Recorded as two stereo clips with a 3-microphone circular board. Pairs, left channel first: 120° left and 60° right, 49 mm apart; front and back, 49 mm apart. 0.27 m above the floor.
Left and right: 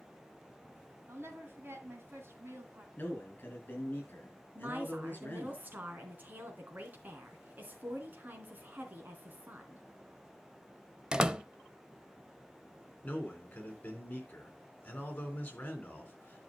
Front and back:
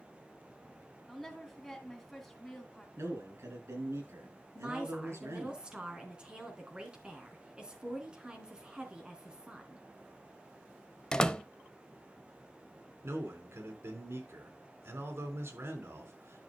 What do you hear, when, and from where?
1.1 s a woman speaking: 85° right, 3 m
3.0 s a man speaking: 170° left, 6 m
4.5 s a woman speaking: 110° right, 3 m
11.1 s a door slam: 25° right, 0.6 m
13.0 s a man speaking: 175° left, 3.5 m